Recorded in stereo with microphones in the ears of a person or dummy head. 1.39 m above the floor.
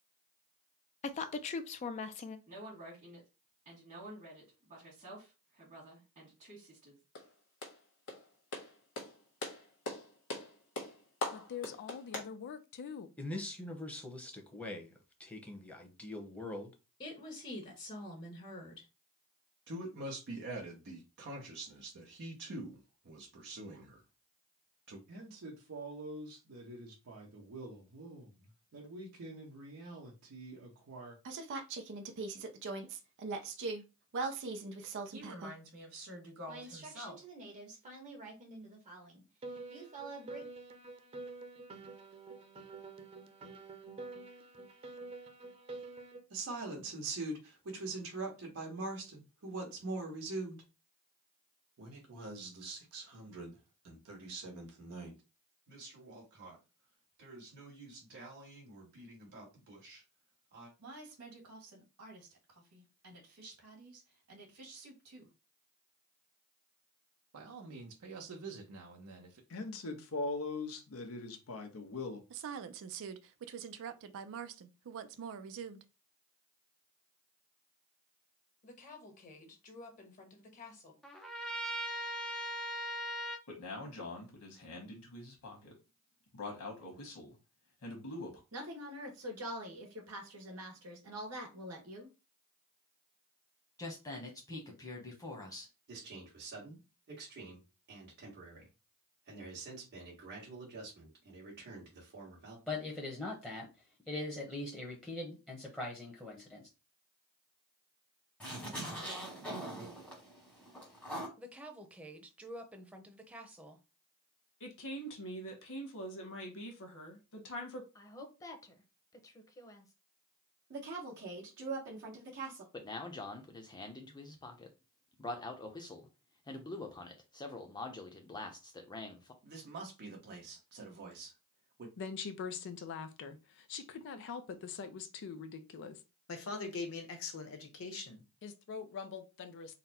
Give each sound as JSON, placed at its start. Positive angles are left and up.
{"t": 1.0, "sound": "a woman speaking", "side_deg": 35, "distance_m": 0.5}
{"t": 2.5, "sound": "a woman speaking", "side_deg": -35, "distance_m": 1.8}
{"t": 7.2, "sound": "a clap", "side_deg": 70, "distance_m": 1.3}
{"t": 11.3, "sound": "a woman speaking", "side_deg": 55, "distance_m": 0.5}
{"t": 13.2, "sound": "a man speaking", "side_deg": 5, "distance_m": 0.9}
{"t": 17.0, "sound": "a woman speaking", "side_deg": 30, "distance_m": 1.6}
{"t": 19.7, "sound": "a man speaking", "side_deg": -55, "distance_m": 0.9}
{"t": 25.1, "sound": "a man speaking", "side_deg": -70, "distance_m": 1.1}
{"t": 31.2, "sound": "a woman speaking", "side_deg": -60, "distance_m": 0.6}
{"t": 35.1, "sound": "a woman speaking", "side_deg": -80, "distance_m": 2.0}
{"t": 36.5, "sound": "a woman speaking", "side_deg": -40, "distance_m": 1.4}
{"t": 39.4, "sound": "a piano", "side_deg": -35, "distance_m": 0.7}
{"t": 46.3, "sound": "a woman speaking", "side_deg": -70, "distance_m": 1.6}
{"t": 51.8, "sound": "a man speaking", "side_deg": -75, "distance_m": 1.5}
{"t": 55.7, "sound": "a woman speaking", "side_deg": -55, "distance_m": 2.0}
{"t": 60.8, "sound": "a woman speaking", "side_deg": -80, "distance_m": 2.0}
{"t": 67.3, "sound": "a man speaking", "side_deg": -70, "distance_m": 0.8}
{"t": 69.5, "sound": "a man speaking", "side_deg": 65, "distance_m": 1.0}
{"t": 72.3, "sound": "a woman speaking", "side_deg": -70, "distance_m": 0.5}
{"t": 78.6, "sound": "a woman speaking", "side_deg": 40, "distance_m": 1.5}
{"t": 81.0, "sound": "a trumpet", "side_deg": 5, "distance_m": 0.5}
{"t": 83.5, "sound": "a man speaking", "side_deg": 75, "distance_m": 1.3}
{"t": 88.5, "sound": "a woman speaking", "side_deg": -85, "distance_m": 2.0}
{"t": 93.8, "sound": "a man speaking", "side_deg": 15, "distance_m": 1.0}
{"t": 95.9, "sound": "a man speaking", "side_deg": -55, "distance_m": 1.7}
{"t": 102.7, "sound": "a man speaking", "side_deg": 5, "distance_m": 0.9}
{"t": 108.4, "sound": "a zipper", "side_deg": 5, "distance_m": 1.3}
{"t": 111.4, "sound": "a woman speaking", "side_deg": -10, "distance_m": 0.8}
{"t": 114.6, "sound": "a woman speaking", "side_deg": 65, "distance_m": 1.2}
{"t": 118.0, "sound": "a woman speaking", "side_deg": 15, "distance_m": 1.0}
{"t": 120.7, "sound": "a woman speaking", "side_deg": -60, "distance_m": 1.6}
{"t": 122.7, "sound": "a man speaking", "side_deg": 20, "distance_m": 0.7}
{"t": 129.4, "sound": "a man speaking", "side_deg": -50, "distance_m": 1.2}
{"t": 132.0, "sound": "a woman speaking", "side_deg": 60, "distance_m": 0.5}
{"t": 136.3, "sound": "a man speaking", "side_deg": 65, "distance_m": 1.0}
{"t": 138.4, "sound": "a woman speaking", "side_deg": 60, "distance_m": 0.6}